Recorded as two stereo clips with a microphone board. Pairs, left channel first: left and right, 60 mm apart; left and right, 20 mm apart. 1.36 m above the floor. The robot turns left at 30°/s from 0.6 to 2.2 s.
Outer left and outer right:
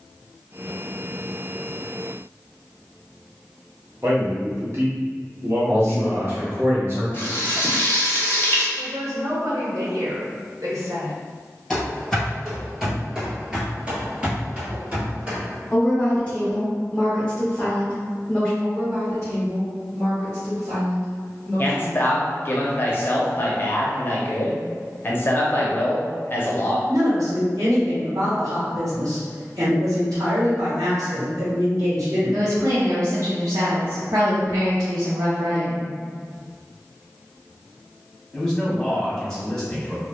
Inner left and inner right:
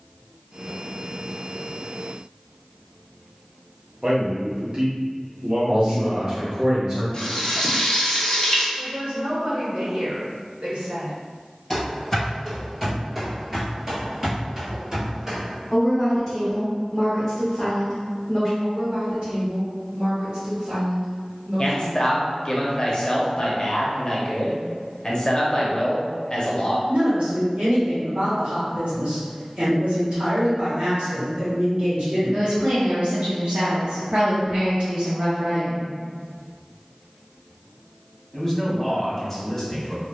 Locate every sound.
4.0 s a man speaking: 45° right (ahead or behind), 0.8 m
5.7 s a man speaking: 45° right (ahead or behind), 1.6 m
7.1 s frying: 35° left (ahead or behind), 0.7 m
8.8 s a woman speaking: 70° right (ahead or behind), 1.1 m
11.7 s running footsteps: 5° left (ahead or behind), 1.6 m; by 15.4 s 25° right (ahead or behind), 1.7 m
15.7 s a woman speaking: 15° left (ahead or behind), 0.8 m
18.6 s a woman speaking: 50° right (ahead or behind), 1.5 m
21.6 s a man speaking: 35° left (ahead or behind), 0.6 m
26.9 s a woman speaking: 80° right, 1.1 m
32.3 s a woman speaking: 85° right, 0.7 m
38.3 s a man speaking: 5° left (ahead or behind), 1.3 m